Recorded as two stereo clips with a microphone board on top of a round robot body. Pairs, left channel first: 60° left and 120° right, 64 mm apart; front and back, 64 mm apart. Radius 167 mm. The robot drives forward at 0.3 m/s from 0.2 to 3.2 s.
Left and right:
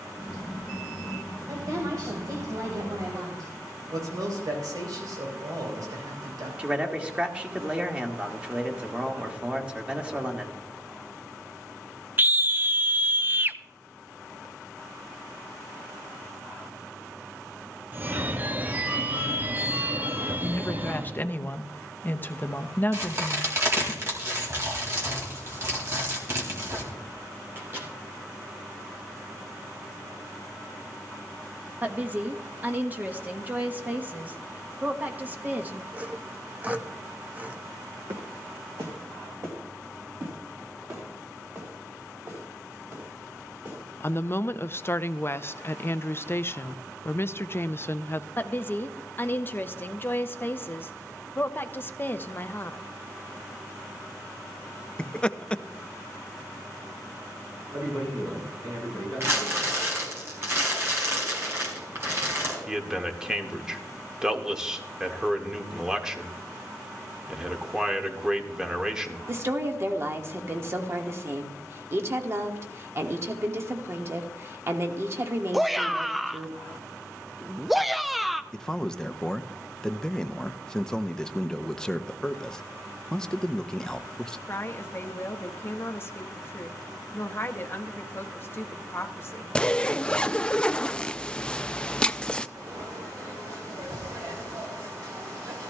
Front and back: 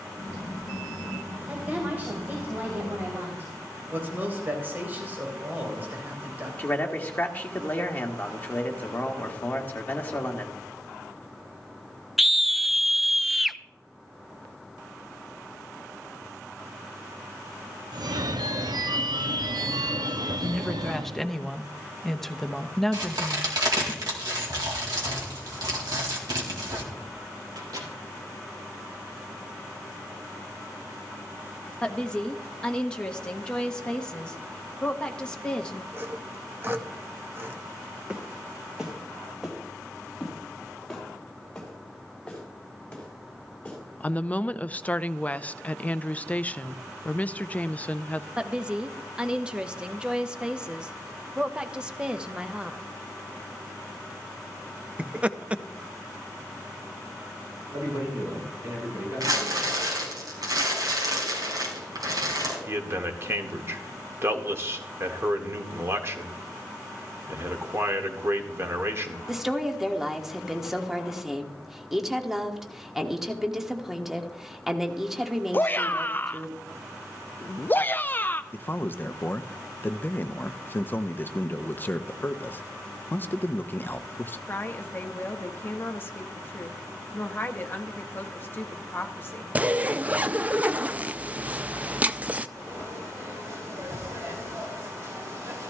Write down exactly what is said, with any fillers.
And then I shall think till I get what I want. What's most vexatious of all is to have to die. She read every scrap she could lay her hands on, which related to Rome or Florence or Venice or London. He never thrashed anyone, answered the monk. Now, gentlemen. But busy, uninteresting, joyous faces, brought back to Spiriton. On the moment of starting west at Andrews Station, where Mister Jameson had... But busy, uninteresting, joyous faces, brought back to Spiriton my heart. Everybody doing? Everybody does. He had been at Cambridge, doubtless had heard Newton lecture, and had acquired a great veneration. The story of their lives had been so far the same. Each had loved, and each had been disappointed, and then each had remained single. It follows, therefore, that Barrymore, since only this window would serve the purpose, must have been looking out for... Cry as they will, they cannot escape the truth, nor hide it under the cloak of stupid hypocrisy.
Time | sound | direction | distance
1.5 | a woman speaking | 120° right | 2.5 m
3.9 | a man speaking | 120° right | 3.5 m
6.6 | a man speaking | 55° right | 1.6 m
12.2 | a scream | 95° right | 0.7 m
17.9 | a phone ringing | 175° left | 0.7 m
20.4 | a woman speaking | 80° left | 0.9 m
22.9 | a crack | 170° right | 2.5 m
27.6 | a microwave | 170° right | 3 m
31.8 | a woman speaking | 70° right | 1.1 m
35.9 | sawing | 165° right | 1.1 m
38.1 | footsteps | 110° right | 2.5 m
44.0 | a woman speaking | 50° left | 0.6 m
48.4 | a woman speaking | 110° left | 0.9 m
55.0 | laughter | 125° left | 0.8 m
57.7 | a man speaking | 130° right | 8 m
59.2 | crumpling | 170° right | 5 m
62.7 | a man speaking | 165° left | 1.5 m
69.3 | a woman speaking | 95° right | 1.5 m
75.5 | a shout | 35° right | 0.6 m
78.5 | a man speaking | 10° right | 0.7 m
84.5 | a woman speaking | 35° left | 1.0 m
89.5 | a zipper | 125° left | 0.5 m
92.6 | frying | 140° right | 3.5 m